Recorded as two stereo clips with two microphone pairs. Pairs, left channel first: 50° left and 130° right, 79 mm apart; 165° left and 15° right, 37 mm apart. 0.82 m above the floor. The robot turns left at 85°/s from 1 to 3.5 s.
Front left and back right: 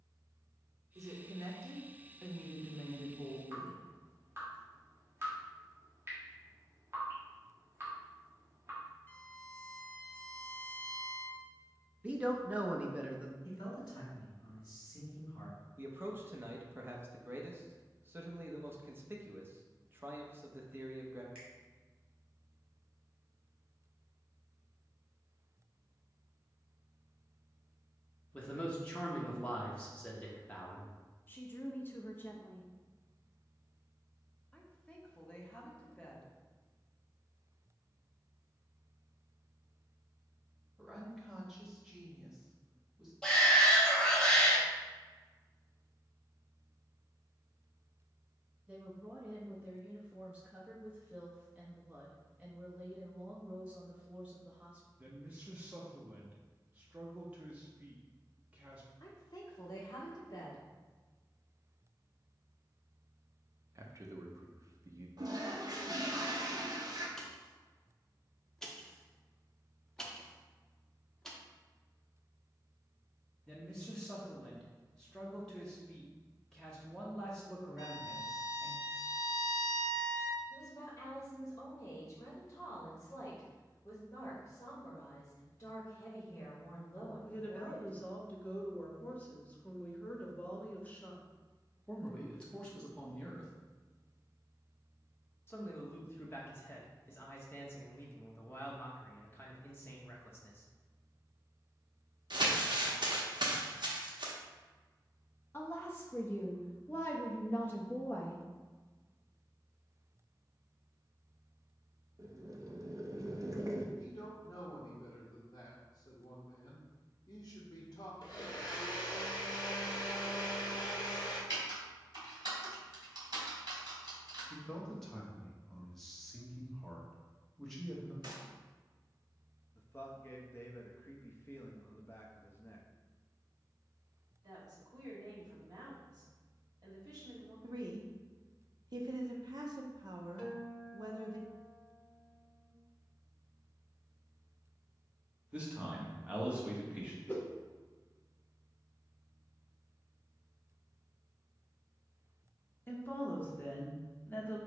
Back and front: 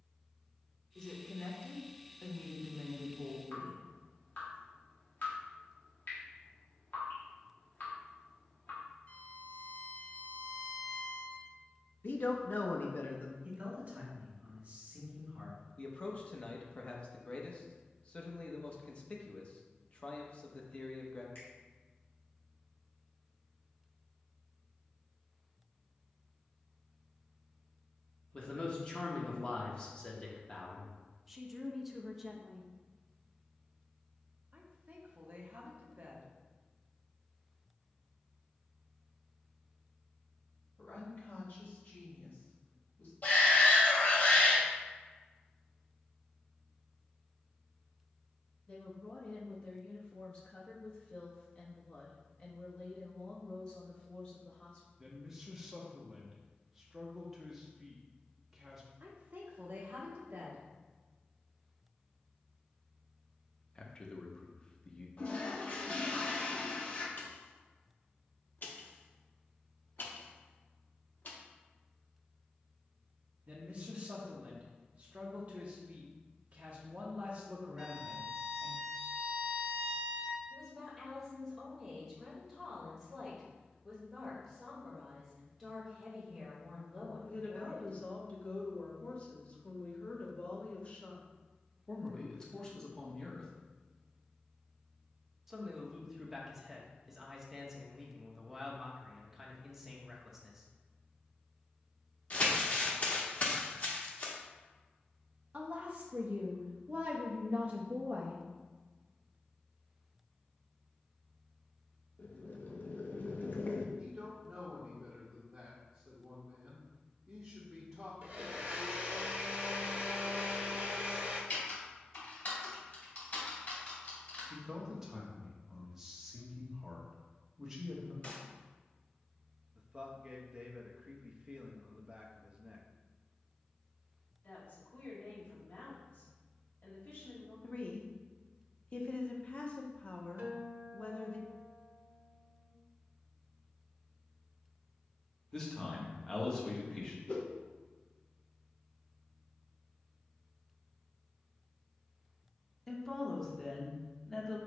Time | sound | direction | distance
0.9 | a woman speaking | 110° right | 1.0 m
3.5 | dripping | 175° right | 1.3 m
9.1 | a violin | 115° left | 0.5 m
12.0 | a man speaking | 165° left | 0.5 m
13.4 | a man speaking | 30° left | 1.7 m
15.8 | a man speaking | 160° right | 0.6 m
21.4 | a finger snap | 160° left | 1.8 m
28.3 | a man speaking | 115° left | 0.7 m
31.3 | a woman speaking | 45° left | 0.5 m
34.5 | a woman speaking | 25° right | 0.8 m
40.8 | a woman speaking | 145° left | 1.2 m
43.2 | a shout | 130° left | 1.0 m
48.7 | a woman speaking | straight behind | 0.8 m
55.0 | a man speaking | 85° right | 0.5 m
59.0 | a woman speaking | 10° left | 1.2 m
63.8 | a man speaking | 130° right | 0.6 m
65.2 | a toilet flushing | 145° right | 0.7 m
67.2 | a pop | 135° left | 0.6 m
73.5 | a man speaking | 35° right | 0.7 m
77.8 | a violin | 60° left | 0.9 m
80.5 | a woman speaking | 65° left | 1.1 m
87.2 | a woman speaking | 115° left | 0.8 m
91.9 | a man speaking | 115° left | 0.7 m
95.5 | a man speaking | 50° left | 0.8 m
102.3 | crumpling | 145° right | 0.8 m
105.5 | a woman speaking | 10° right | 0.5 m
112.2 | boiling | 165° right | 0.5 m
114.0 | a man speaking | 40° left | 0.9 m
118.2 | a blender | 20° left | 1.2 m
121.5 | typing on a keyboard | 155° right | 1.6 m
124.5 | a man speaking | 35° right | 0.9 m
128.2 | a gunshot | 150° right | 1.1 m
129.8 | a man speaking | 10° left | 0.6 m
134.4 | a woman speaking | 155° right | 1.5 m
137.6 | a woman speaking | 140° right | 0.7 m
140.4 | a guitar | 20° right | 1.3 m
145.5 | a man speaking | 145° right | 0.9 m
147.3 | a whoosh | 120° left | 0.7 m
152.9 | a woman speaking | 90° left | 0.8 m